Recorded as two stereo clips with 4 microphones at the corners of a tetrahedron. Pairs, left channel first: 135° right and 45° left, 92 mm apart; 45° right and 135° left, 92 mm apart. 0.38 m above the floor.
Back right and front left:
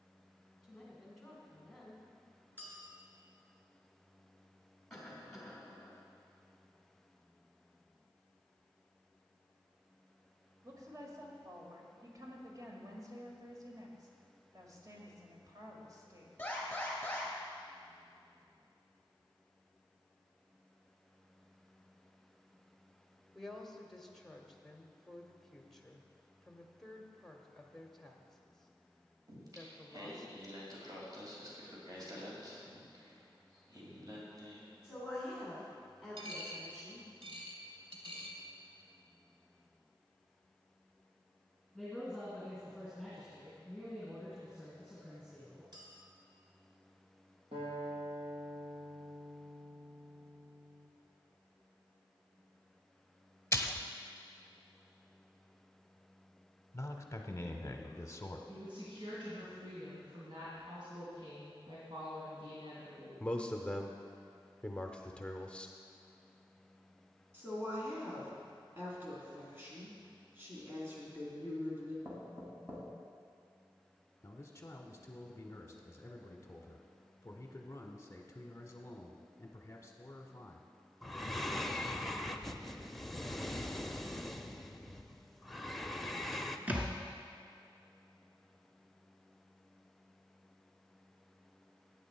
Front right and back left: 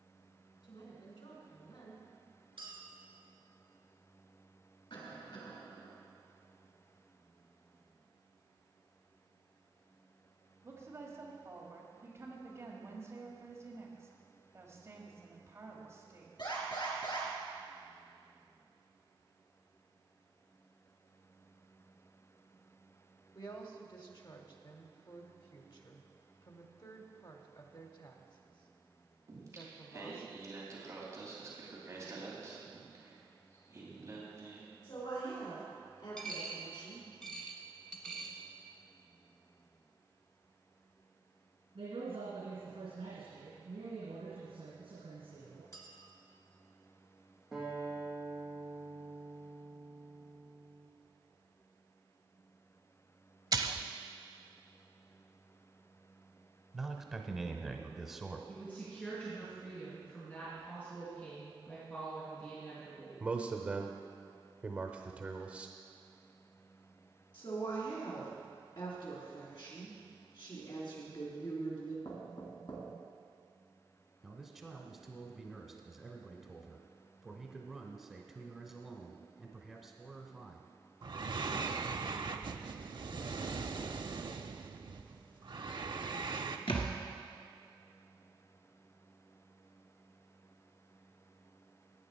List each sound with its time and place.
0.6 s a woman speaking: 45° right, 3.5 m
2.6 s a clink: 110° left, 3.5 m
4.9 s a cough: 50° right, 3.5 m
10.6 s a woman speaking: 85° left, 1.8 m
16.4 s an alarm: 65° right, 3.5 m
23.4 s a woman speaking: 50° right, 1.3 m
29.3 s singing: 85° left, 2.5 m
34.8 s a woman speaking: 35° right, 3.5 m
36.2 s a dropped coin: 35° left, 1.5 m
41.8 s a man speaking: 130° left, 3.5 m
45.7 s a clink: 10° left, 2 m
47.5 s a guitar: 50° left, 4 m
53.5 s a splash: 165° left, 0.8 m
56.7 s a man speaking: 140° right, 0.9 m
58.5 s a woman speaking: 25° left, 3.5 m
63.2 s a man speaking: 175° left, 0.8 m
67.3 s a woman speaking: 20° right, 3.5 m
72.0 s knocking: 20° right, 2 m
74.2 s a man speaking: 140° right, 1.1 m
81.0 s breathing: 135° left, 0.6 m
86.7 s a thud: 30° right, 1.5 m